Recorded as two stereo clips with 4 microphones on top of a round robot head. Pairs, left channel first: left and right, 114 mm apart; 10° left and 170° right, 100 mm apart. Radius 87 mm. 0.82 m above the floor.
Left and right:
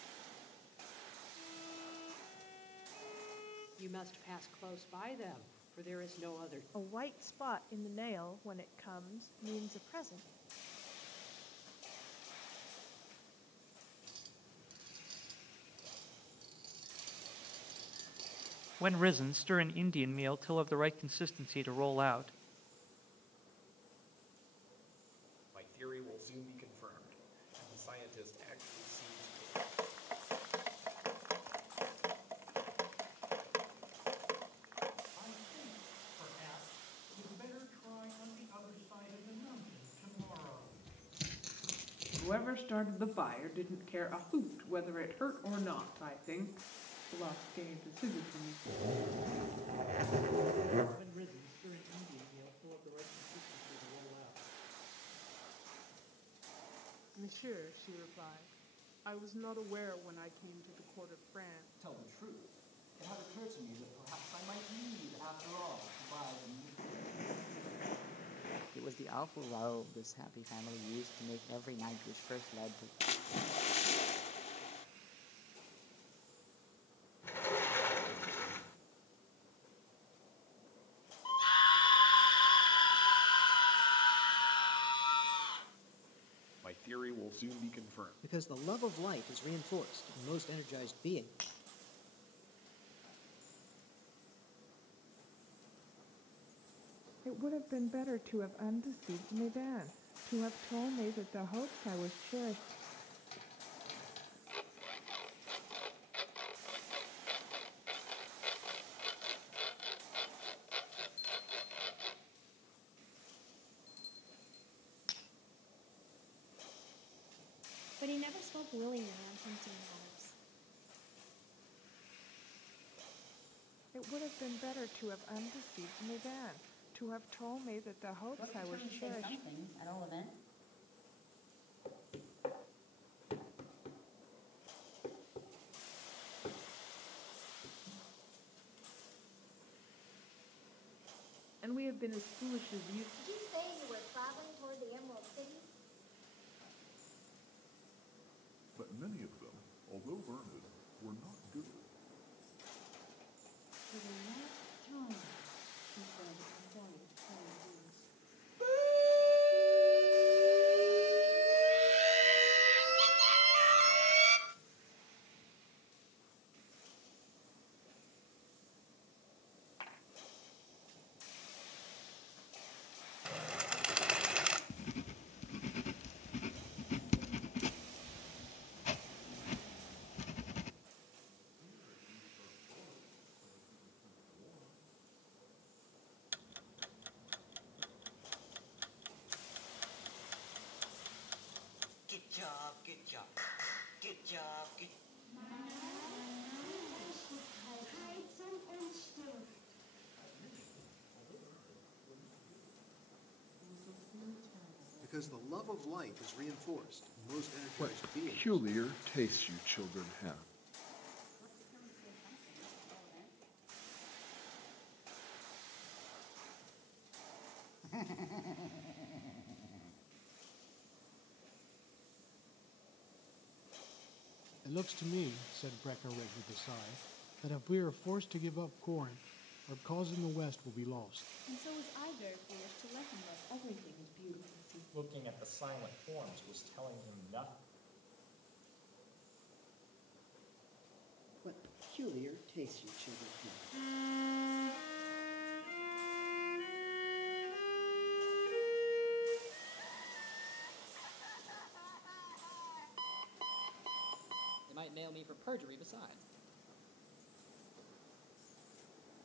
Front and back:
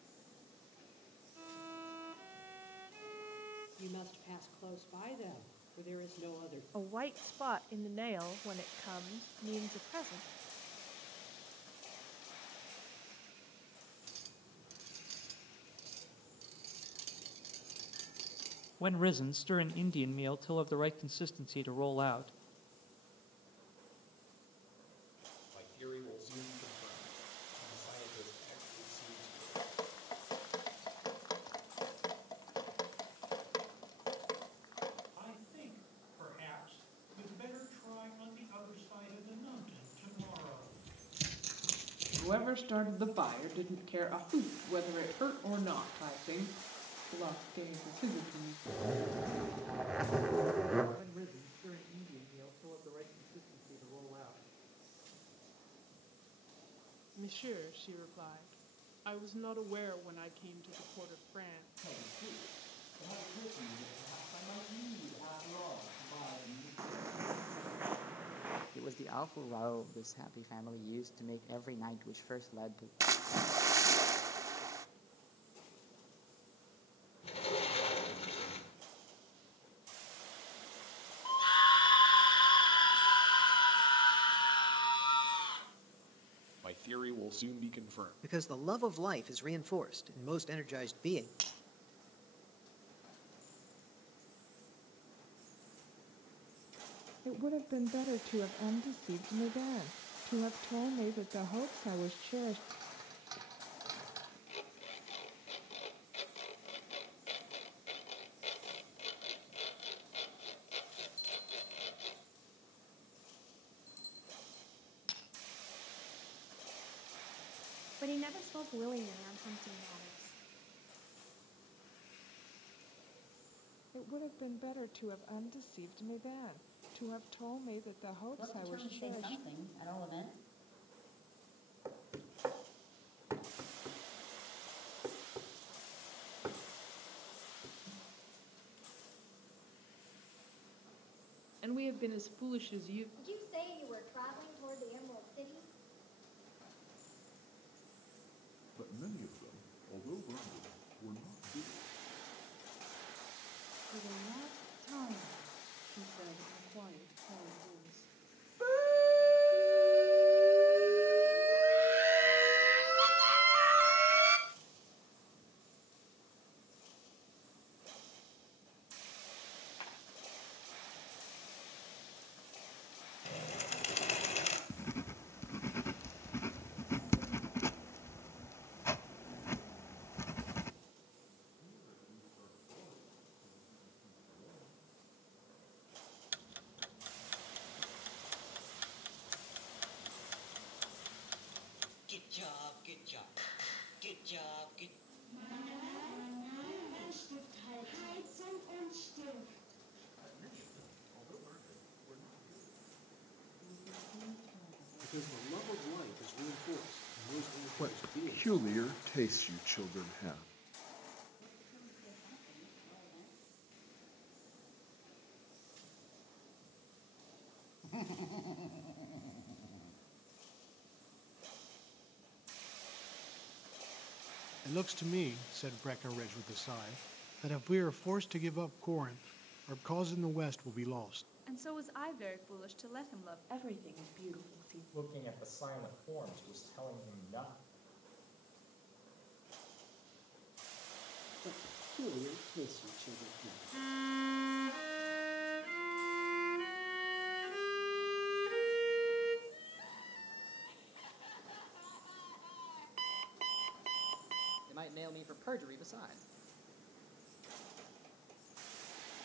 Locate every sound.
1.4 s a violin: 120° left, 1.7 m
3.8 s a woman speaking: 5° left, 2 m
6.7 s a woman speaking: 135° left, 0.7 m
14.1 s a clink: 140° right, 1.3 m
18.8 s a man speaking: 15° right, 0.6 m
25.5 s a man speaking: 20° right, 4 m
29.6 s dripping: 30° right, 1.3 m
35.2 s a man speaking: 165° right, 8.5 m
40.2 s tearing paper: 175° right, 8 m
42.2 s a woman speaking: 165° left, 2 m
48.6 s a zipper: 85° right, 3 m
50.9 s a man speaking: 105° right, 2.5 m
57.2 s a woman speaking: 150° right, 1.1 m
61.8 s a man speaking: 30° right, 8 m
66.8 s footsteps: 135° left, 2 m; by 68.7 s 115° left, 3.5 m
68.8 s a man speaking: 45° left, 0.8 m
73.0 s a splash: 130° left, 1.0 m
77.2 s a sliding door: 20° left, 2 m
81.2 s a scream: 45° left, 3 m
86.6 s a man speaking: 165° left, 1.0 m
88.2 s a man speaking: 105° left, 0.8 m
91.4 s breaking glass: 165° left, 3 m
97.2 s a woman speaking: 160° right, 0.6 m
102.7 s footsteps: 145° left, 3 m; by 104.4 s 130° left, 1.8 m
104.5 s an alarm clock: 10° left, 1.3 m
111.2 s a bell: 70° left, 5 m
115.1 s breaking glass: 40° left, 2 m
118.0 s a woman speaking: 100° right, 1.2 m
123.9 s a woman speaking: 20° left, 0.8 m
128.4 s a woman speaking: 40° left, 5 m
131.8 s knocking: 130° left, 2.5 m
137.8 s a snare drum: 120° left, 8.5 m
141.6 s a woman speaking: 165° right, 1.3 m
143.2 s a woman speaking: 35° right, 3.5 m
148.8 s a man speaking: 30° right, 1.5 m
153.9 s a woman speaking: 130° left, 2.5 m
158.6 s a scream: 100° right, 3 m
169.8 s a clap: 40° left, 8 m
173.2 s a bird: 10° right, 2 m
174.7 s writing: 75° left, 0.6 m
181.6 s a man speaking: 30° right, 6.5 m
186.3 s ticking: 135° right, 0.5 m
192.1 s singing: 25° left, 1.3 m
195.1 s a cupboard door: 175° right, 8 m
200.2 s a man speaking: 130° left, 6.5 m
203.6 s a woman speaking: 30° right, 7.5 m
205.0 s a man speaking: straight ahead, 2 m
207.8 s a man speaking: 35° left, 1.0 m
211.4 s a woman speaking: 25° left, 7.5 m
217.8 s laughter: 35° left, 1.9 m
224.7 s a man speaking: 100° left, 0.5 m
231.5 s a woman speaking: 95° left, 2.0 m
233.5 s a woman speaking: 115° left, 2.5 m
234.9 s a man speaking: 50° right, 4.5 m
241.4 s a man speaking: 115° right, 1.6 m
243.7 s a violin: 100° left, 7.5 m
249.5 s crying: 30° left, 2.5 m
253.0 s an alarm clock: 150° right, 0.9 m
254.7 s a man speaking: 120° right, 1.5 m